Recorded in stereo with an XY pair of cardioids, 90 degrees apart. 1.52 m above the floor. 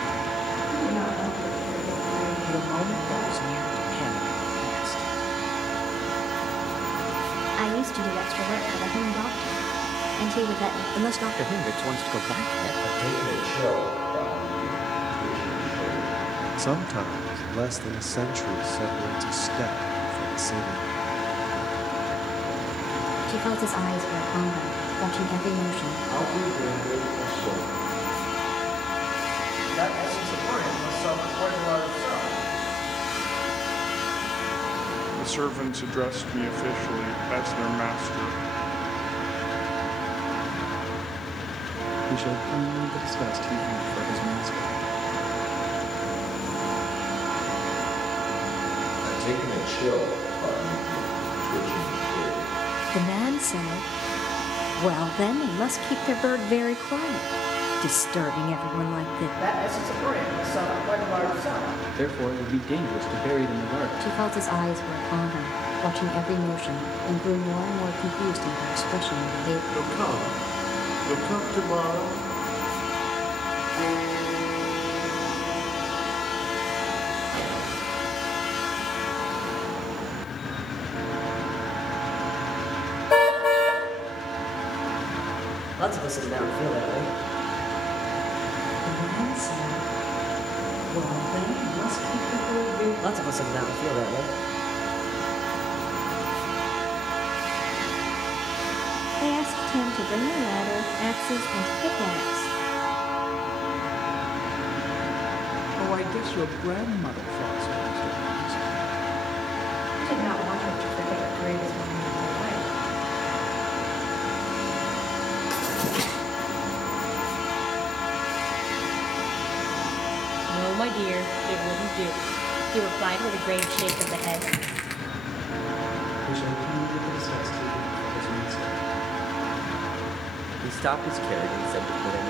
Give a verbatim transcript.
For a moment, that was near depending on the past. I used to do extra work for the home doctor, and he would let me. Unless Doctor Hendricks wants to go back yet. Sometimes less than a century separates a step from a city. She felt his eyes were upon her, watching every motion. That essence of learning must suffer quite a lot of sorrow. The servants addressed me officially as their master. He showed plainly the disgust he had for his master. I'm taking a chill by twitching shit. The man said, well then they must keep their bird very quiet, disturbing everyone like this. That essence of brain must suffer quite a large sound. Therefore it would be dangerous to bury it in the dark. She felt his eyes were upon her, watching every motion, and grew more and more confused in her expression and behavior. They'll come. They'll come tomorrow. Lots of us sit down and feel that way. The man said, well then, you must keep the whole view. Lots of us sit down and feel that way. They asked him to bring a ladder, axes, and pickaxe. Oh, I guess your grandmother thought so. I did not want her to forget the greatest moment of her life. No, my dear, it wouldn't do. He replied with a grave shake of the head. He stopped his carriage and said to put in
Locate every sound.
0.7 s a woman speaking: 50° left, 9.5 m
2.5 s a man speaking: 35° left, 1.1 m
7.6 s a woman speaking: 60° right, 2.5 m
10.9 s a man speaking: 50° right, 0.5 m
12.8 s a man speaking: 15° left, 6.5 m
16.6 s a man speaking: 30° right, 1.0 m
23.3 s a woman speaking: 50° left, 2.0 m
26.1 s a man speaking: 5° left, 7.5 m
29.8 s a man speaking: 65° left, 7.5 m
35.2 s a man speaking: 15° right, 1.3 m
42.1 s a man speaking: 55° right, 1.8 m
49.0 s a man speaking: 60° left, 7 m
52.9 s a woman speaking: 55° left, 0.7 m
59.4 s a man speaking: 15° left, 6 m
62.0 s a man speaking: 5° right, 1.9 m
64.0 s a woman speaking: 60° left, 1.5 m
69.7 s a man speaking: 15° left, 4.5 m
73.8 s a guitar: 35° left, 8 m
77.3 s an explosion: 70° right, 1.9 m
83.1 s a car horn: 55° left, 5.5 m
85.8 s a man speaking: 15° left, 8.5 m
88.8 s a woman speaking: 55° left, 8 m
93.0 s a man speaking: 20° right, 2.0 m
99.2 s a woman speaking: 5° left, 1.1 m
105.8 s a woman speaking: 65° left, 1.1 m
110.0 s a woman speaking: 30° left, 7 m
115.5 s writing: 60° left, 6.5 m
120.5 s a woman speaking: 40° right, 1.7 m
123.6 s crushing: 15° left, 3 m
126.3 s a man speaking: 70° left, 7 m
130.6 s a man speaking: 65° right, 1.1 m